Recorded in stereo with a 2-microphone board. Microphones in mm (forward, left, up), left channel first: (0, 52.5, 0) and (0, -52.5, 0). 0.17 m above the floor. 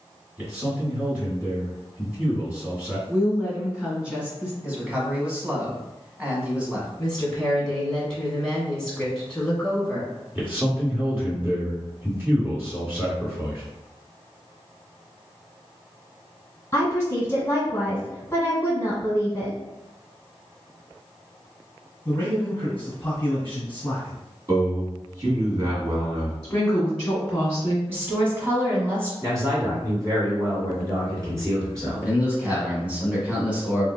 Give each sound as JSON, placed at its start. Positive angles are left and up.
{"t": 0.4, "sound": "a man speaking", "side_deg": -10, "distance_m": 1.7}
{"t": 3.1, "sound": "a woman speaking", "side_deg": -10, "distance_m": 1.2}
{"t": 4.6, "sound": "a man speaking", "side_deg": -10, "distance_m": 1.1}
{"t": 7.0, "sound": "a woman speaking", "side_deg": 10, "distance_m": 1.3}
{"t": 10.3, "sound": "a man speaking", "side_deg": -20, "distance_m": 1.6}
{"t": 16.7, "sound": "a woman speaking", "side_deg": 25, "distance_m": 1.4}
{"t": 22.1, "sound": "a man speaking", "side_deg": 20, "distance_m": 1.6}
{"t": 24.5, "sound": "a man speaking", "side_deg": -35, "distance_m": 1.2}
{"t": 26.4, "sound": "a woman speaking", "side_deg": 15, "distance_m": 1.3}
{"t": 27.9, "sound": "a woman speaking", "side_deg": -20, "distance_m": 1.1}
{"t": 29.2, "sound": "a man speaking", "side_deg": -30, "distance_m": 1.4}
{"t": 32.0, "sound": "a man speaking", "side_deg": -15, "distance_m": 1.1}